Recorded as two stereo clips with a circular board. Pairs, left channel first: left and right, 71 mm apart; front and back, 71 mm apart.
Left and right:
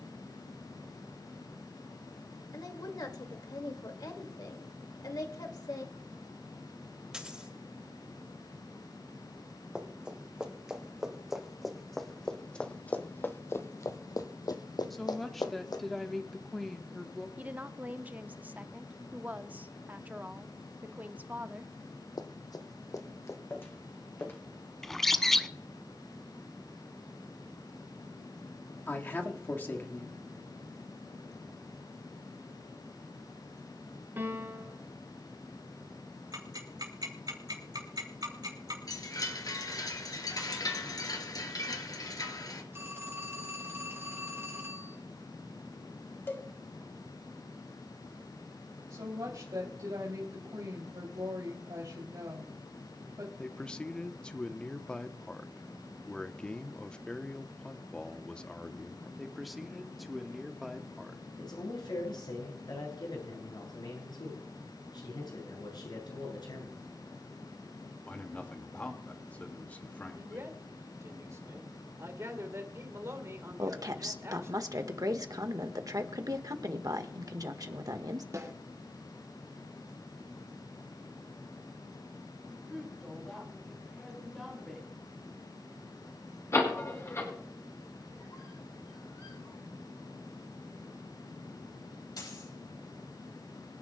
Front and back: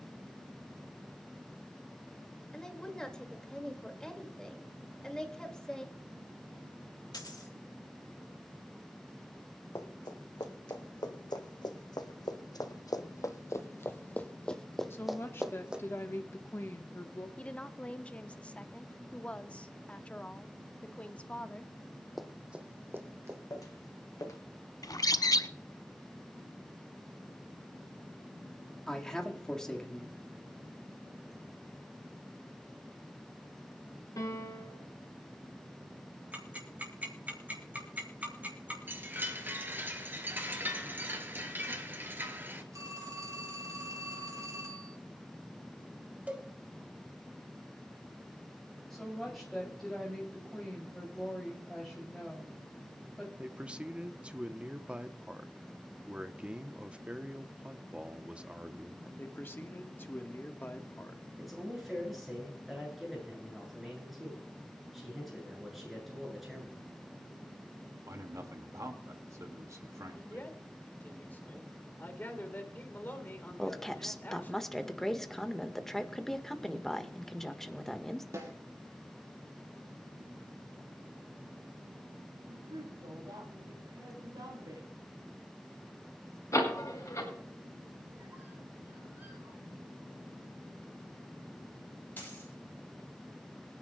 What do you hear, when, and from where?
2.5 s a woman speaking: 80° left, 1.9 m
7.1 s a dropped coin: 10° right, 3.5 m
9.8 s running footsteps: 15° right, 2.5 m; by 15.8 s 105° left, 1.6 m
14.9 s a woman speaking: 5° left, 1.0 m
17.4 s a woman speaking: 50° right, 0.7 m
22.2 s running footsteps: 90° left, 1.3 m; by 23.4 s 135° left, 1.9 m
23.5 s footsteps: 35° left, 2 m
24.8 s a bird: 5° left, 0.7 m
28.9 s a man speaking: 70° left, 1.3 m
34.2 s a piano: 30° right, 3 m
36.3 s ticking: 115° right, 4.5 m
38.9 s a chime: 120° left, 1.7 m
42.7 s a phone ringing: 145° right, 5.5 m
46.3 s a cowbell: 125° left, 1.4 m
48.9 s a woman speaking: 85° right, 2.5 m
53.4 s a man speaking: 140° left, 0.7 m
59.2 s a man speaking: straight ahead, 1.1 m
61.4 s a man speaking: 90° left, 9.5 m
68.1 s a man speaking: 155° left, 1.6 m
70.2 s a man speaking: 55° right, 2 m
73.6 s a woman speaking: 85° right, 1.3 m
78.3 s a snare drum: 135° right, 5.5 m
82.5 s a woman speaking: straight behind, 4.5 m
86.5 s a door slam: 40° left, 4.5 m
88.0 s a squeak: 120° left, 7 m
92.2 s a dropped coin: 65° left, 8.5 m